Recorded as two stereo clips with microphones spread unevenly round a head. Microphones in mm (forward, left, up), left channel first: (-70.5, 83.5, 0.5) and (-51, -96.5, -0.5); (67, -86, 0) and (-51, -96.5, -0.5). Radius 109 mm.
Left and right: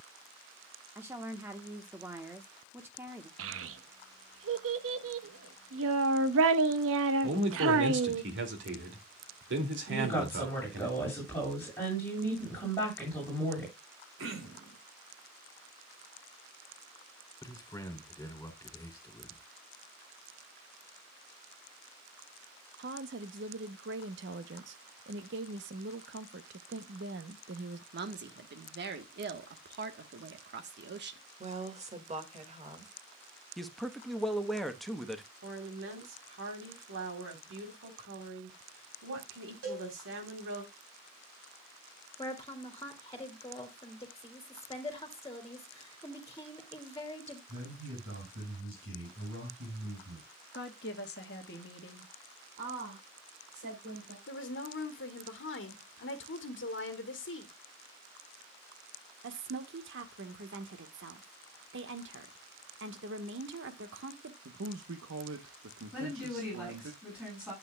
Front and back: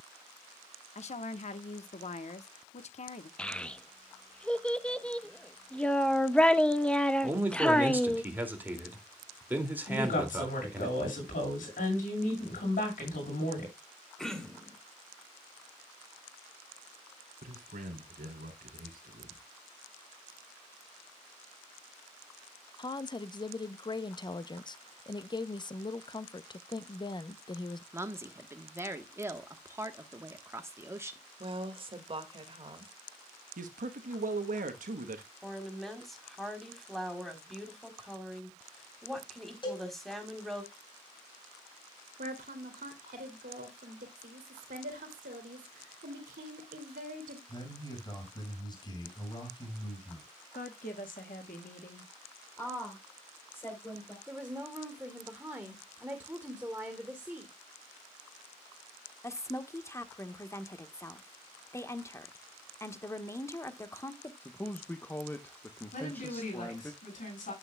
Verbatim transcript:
I shall learn how to use the wires which carry the fire. You're running out of Only time. For an instant he hesitated. Then his hand got somewhere to go, I suppose, and you needn't come back until the morning. But his friend had interrupted hastily. Hans had exhibited great intelligence, and it gave me some little comfort to think then that he was... Mumsy had been very ill a part of the way across the ocean. Well, said Blockhead Hans. He is perfectly well aware, too, that... For an immense, hardy flower of beautiful colouring, what can equal the salmon roast? Whereupon the hot-headed girl from Dixie suspended hostilities and became a very... De- then he adopted in his gait a rocking movement. God give us a happy meeting. Ah, said Wimple. There was no room for him behind, and I told him to lie under the seat. A smoky tap room presented itself. They entered, and the remainder of their conflict... Suppose we call it the contention. Let him do what he likes, returned Soft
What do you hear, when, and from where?
0.9 s a woman speaking: 5° right, 1.0 m
3.4 s a child speaking: 75° right, 1.1 m
7.2 s a man speaking: 100° right, 2.5 m
9.9 s a woman speaking: 15° left, 8 m
14.2 s throat clearing: 80° right, 3 m
17.4 s a man speaking: 170° left, 3 m
22.8 s a woman speaking: 50° right, 0.7 m
27.9 s a woman speaking: 105° right, 1.3 m
31.4 s a woman speaking: 135° right, 1.9 m
33.6 s a man speaking: 175° right, 1.1 m
35.4 s a woman speaking: 85° right, 4 m
39.6 s a cowbell: 40° right, 6.5 m
42.2 s a woman speaking: 170° left, 2.5 m
47.5 s a man speaking: 50° right, 7 m
50.5 s a woman speaking: 50° left, 1.4 m
52.6 s a woman speaking: 65° right, 4 m
54.3 s a woman speaking: 105° left, 1.5 m
59.2 s a woman speaking: 60° right, 1.3 m
64.4 s a man speaking: 70° right, 1.0 m
65.9 s a woman speaking: straight ahead, 8.5 m